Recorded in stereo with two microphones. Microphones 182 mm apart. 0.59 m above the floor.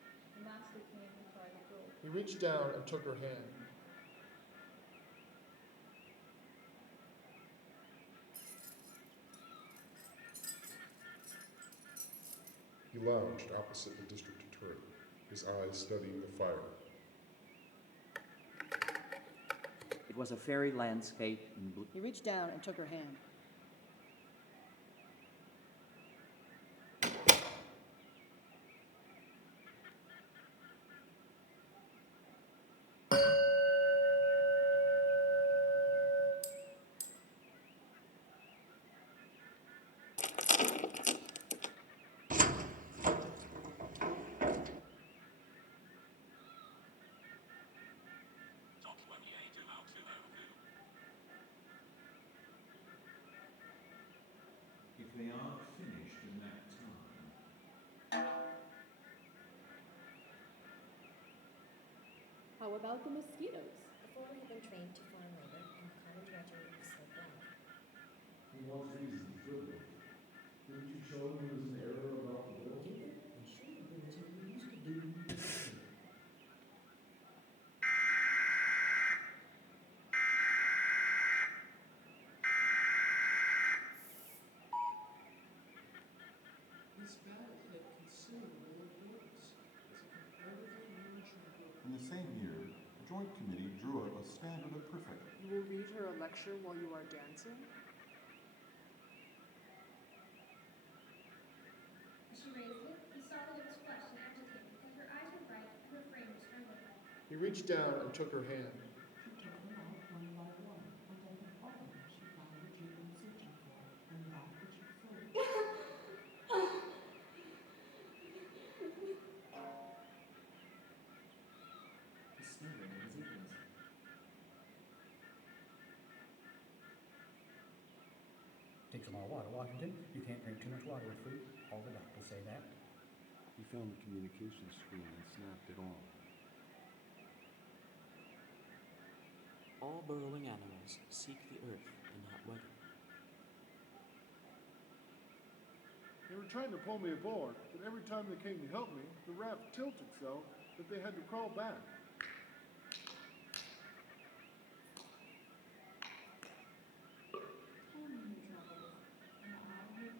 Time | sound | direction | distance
0.3 | a woman speaking | 30° right (ahead or behind) | 2.5 m
2.0 | a man speaking | 35° right (ahead or behind) | 2 m
8.3 | keys jangling | 50° right (ahead or behind) | 3 m
12.9 | a man speaking | 65° right (ahead or behind) | 2.5 m
18.1 | typing on a keyboard | centre (ahead or behind) | 1.1 m
20.1 | a man speaking | 15° left (ahead or behind) | 0.8 m
21.9 | a man speaking | 35° left (ahead or behind) | 0.7 m
27.0 | a door slam | 40° right (ahead or behind) | 0.9 m
33.1 | a bell | 50° left (ahead or behind) | 3.5 m
36.4 | a bell | 60° right (ahead or behind) | 2.5 m
40.2 | a rattle | 45° left (ahead or behind) | 0.5 m
42.3 | a cupboard door | 50° right (ahead or behind) | 0.6 m
48.8 | whispering | 30° right (ahead or behind) | 0.8 m
55.0 | a man speaking | 40° left (ahead or behind) | 5.5 m
58.1 | a snare drum | 80° left | 3.5 m
62.6 | a woman speaking | 40° right (ahead or behind) | 1.1 m
64.0 | a woman speaking | 50° left (ahead or behind) | 3 m
68.5 | a man speaking | 5° right (ahead or behind) | 9.5 m
72.8 | a man speaking | 35° right (ahead or behind) | 7 m
75.3 | breathing | 15° left (ahead or behind) | 1.5 m
77.8 | an alarm | 5° left (ahead or behind) | 3.5 m
83.9 | a hiss | 20° right (ahead or behind) | 9 m
86.9 | a woman speaking | 65° right (ahead or behind) | 5 m
91.8 | a man speaking | 20° left (ahead or behind) | 3.5 m
95.4 | a woman speaking | 20° left (ahead or behind) | 1.5 m
102.3 | a woman speaking | 70° left (ahead or behind) | 4 m
107.3 | a man speaking | 55° left (ahead or behind) | 2.5 m
109.2 | a woman speaking | 25° right (ahead or behind) | 6 m
115.3 | a gasp | 30° right (ahead or behind) | 5 m
119.5 | a snare drum | 10° right (ahead or behind) | 9.5 m
122.4 | a man speaking | 70° right (ahead or behind) | 7.5 m
128.9 | a man speaking | 10° left (ahead or behind) | 2.5 m
133.6 | a man speaking | 10° right (ahead or behind) | 1.0 m
139.8 | a man speaking | 35° right (ahead or behind) | 1.1 m
146.3 | a man speaking | 10° left (ahead or behind) | 1.1 m
152.2 | a crack | 10° left (ahead or behind) | 5.5 m
157.8 | a woman speaking | 45° left (ahead or behind) | 6.5 m